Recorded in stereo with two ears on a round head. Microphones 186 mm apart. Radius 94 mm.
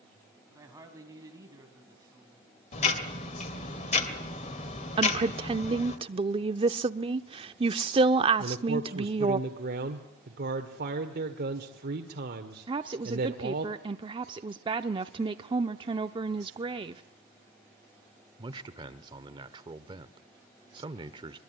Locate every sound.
0.5 s a woman speaking: 20° right (ahead or behind), 3.5 m
2.7 s ticking: 35° left (ahead or behind), 1.9 m
5.0 s a woman speaking: 25° right (ahead or behind), 0.9 m
8.4 s a man speaking: 50° right (ahead or behind), 1.7 m
12.7 s a woman speaking: 25° right (ahead or behind), 0.7 m
18.4 s a man speaking: 20° right (ahead or behind), 1.1 m